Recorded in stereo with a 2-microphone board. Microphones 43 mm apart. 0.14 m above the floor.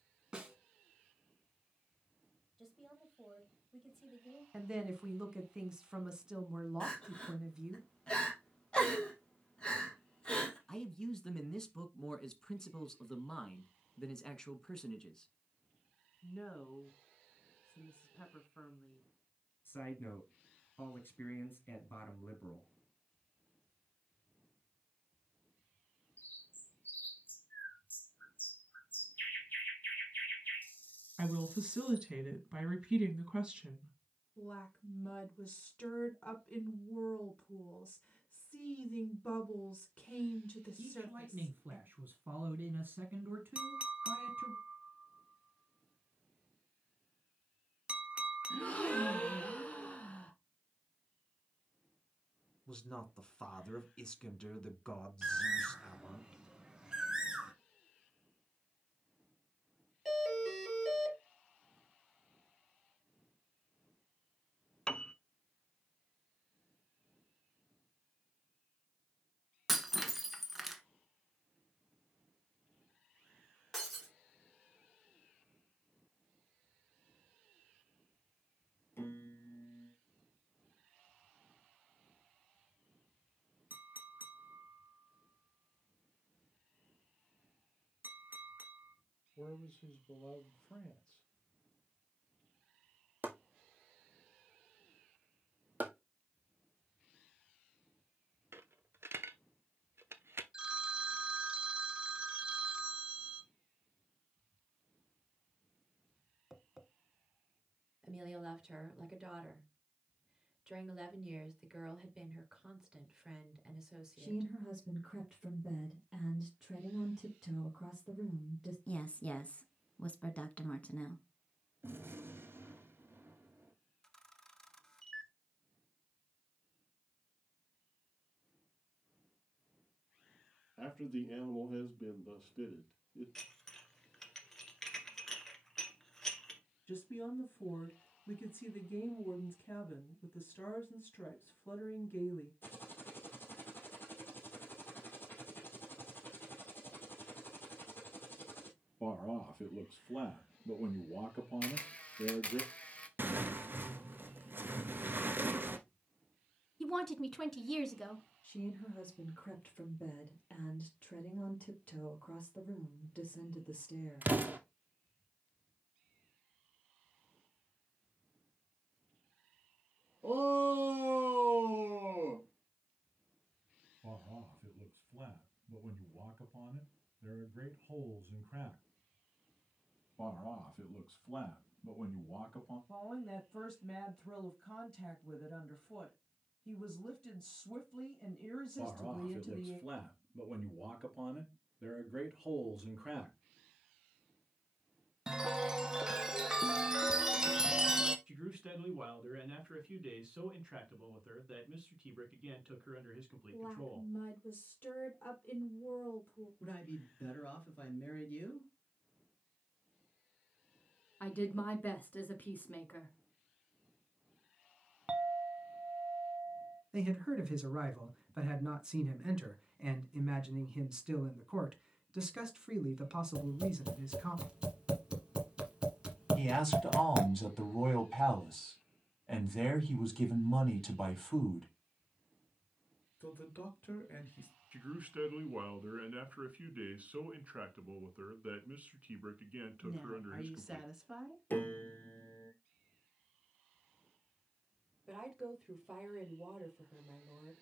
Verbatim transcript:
Just beyond the ford, we can see the game. And then if we look at things from a still more lofty point of view, I have used them in this book more as principles of the mind than as actual personages. No, said Missus Pepper firmly. Side note, all experience at bottom liberal. I will facilitate it by repeating the question. Black mud was stirred up in whirlpools. Seething bubbles came to the Each surface. Each lightning flash was followed in a second or two by a ter- Was not the father of Iskander the god Zeus our? Where was his beloved France? Amelia loved her like a daughter. During eleven years, the girl had been her constant friend and associate. She and her husband crept from bed and, treading on tiptoe across the room, dis- Yes, yes, whispered Doctor Martineau. After the animal has been thus fitted, it... Just beyond the ford, we could see the game warden's cabin with the stars and stripes fluttering gaily. Far off, it looks flat, but when you walk upon it, there are just... You wanted me twenty years ago. She and her husband crept from bed and, treading on tiptoe across the room, descended the stair. Oh! Far off, it looks flat, but when you walk upon it, there are great holes and cracks. Far off, it looks flat, but when you walk upon... Following that first mad thrill of contact with it underfoot, he was lifted swiftly and irresistibly Far off, into the... Far off, it looks flat, but when you walk upon it, there are great holes and cracks. She grew steadily wilder, and after a few days so intractable with her that Mister Tebrick again took her under his complete Black control. Mud was stirred up in whirlpool. Would I be better off if I married you? I did my best as a peacemaker. They had heard of his arrival, but had not seen him enter, and, imagining him still in the court, discussed freely the possible reason of his coming. He asked alms at the royal palace, and there he was given money to buy food. So the doctor and his... She grew steadily wilder, and after a few days so intractable with her that Mister Tebrick again took now, her under his... Are you complete... satisfied? But I'd go through fire and water for her, my lord.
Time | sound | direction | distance
0.3 | a snare drum | 20° right (ahead or behind) | 1.7 m
2.6 | a woman speaking | 5° left (ahead or behind) | 4 m
4.5 | a woman speaking | 20° right (ahead or behind) | 1.3 m
6.8 | crying | 25° left (ahead or behind) | 2.5 m
10.7 | a man speaking | 15° left (ahead or behind) | 1.2 m
16.2 | a woman speaking | 25° left (ahead or behind) | 1.5 m
19.6 | a man speaking | 50° left (ahead or behind) | 2.5 m
26.2 | a bird | 45° left (ahead or behind) | 1.9 m
31.2 | a woman speaking | 20° right (ahead or behind) | 1.7 m
34.4 | a woman speaking | 30° left (ahead or behind) | 1.8 m
40.8 | a man speaking | 45° right (ahead or behind) | 2 m
43.5 | a clink | 25° right (ahead or behind) | 0.7 m
48.5 | a gasp | 30° left (ahead or behind) | 1.3 m
52.7 | a man speaking | 20° left (ahead or behind) | 1.2 m
55.2 | a bird | 20° right (ahead or behind) | 1.0 m
60.0 | a doorbell | 5° left (ahead or behind) | 4.5 m
64.9 | a piano | 20° left (ahead or behind) | 0.5 m
69.7 | breaking glass | 5° right (ahead or behind) | 1.0 m
73.7 | breaking glass | 5° left (ahead or behind) | 2.5 m
79.0 | a piano | 60° left (ahead or behind) | 2.5 m
83.7 | a clink | 50° right (ahead or behind) | 1.7 m
89.4 | a man speaking | 20° left (ahead or behind) | 3 m
93.2 | chopping | 40° right (ahead or behind) | 1.8 m
98.5 | a dropped coin | 70° right (ahead or behind) | 0.6 m
100.5 | a phone ringing | 20° right (ahead or behind) | 1.0 m
106.5 | tapping | 5° right (ahead or behind) | 1.0 m
108.0 | a woman speaking | 15° right (ahead or behind) | 3 m
114.2 | a woman speaking | 5° right (ahead or behind) | 2.5 m
118.9 | a woman speaking | 30° left (ahead or behind) | 1.2 m
121.8 | a gunshot | 60° right (ahead or behind) | 2.5 m
124.0 | a camera shutter | 10° left (ahead or behind) | 0.7 m
130.8 | a man speaking | 15° left (ahead or behind) | 3.5 m
133.3 | dishes clattering | 10° left (ahead or behind) | 1.5 m
136.9 | a woman speaking | 50° left (ahead or behind) | 2.5 m
142.6 | typing on a keyboard | 50° left (ahead or behind) | 2.5 m
149.0 | a man speaking | 20° left (ahead or behind) | 3.5 m
151.6 | a camera shutter | 30° left (ahead or behind) | 1.0 m
153.2 | tearing paper | 55° right (ahead or behind) | 1.3 m
156.8 | a woman speaking | 10° left (ahead or behind) | 1.3 m
158.4 | a woman speaking | 30° left (ahead or behind) | 3 m
164.2 | an explosion | 45° right (ahead or behind) | 1.1 m
170.2 | a shout | 45° right (ahead or behind) | 2 m
174.0 | a man speaking | 60° right (ahead or behind) | 2.5 m
180.2 | a man speaking | 15° left (ahead or behind) | 4 m
182.9 | a woman speaking | 20° left (ahead or behind) | 4 m
188.8 | a man speaking | centre (ahead or behind) | 3 m
195.3 | a chime | 15° right (ahead or behind) | 0.9 m
198.3 | a man speaking | 20° right (ahead or behind) | 1.6 m
203.5 | a woman speaking | 40° left (ahead or behind) | 3.5 m
206.6 | a man speaking | 30° left (ahead or behind) | 3 m
211.2 | a woman speaking | 40° left (ahead or behind) | 1.8 m
215.1 | a clink | 25° right (ahead or behind) | 0.9 m
216.9 | a man speaking | 15° right (ahead or behind) | 1.7 m
223.3 | tapping | 20° right (ahead or behind) | 1.6 m
226.4 | a man speaking | 10° left (ahead or behind) | 4 m
233.2 | a man speaking | 45° left (ahead or behind) | 2.5 m
234.7 | a man speaking | 35° right (ahead or behind) | 1.2 m
239.8 | a woman speaking | 15° right (ahead or behind) | 1.7 m
241.5 | a piano | 45° left (ahead or behind) | 1.1 m
245.1 | a woman speaking | 10° right (ahead or behind) | 3 m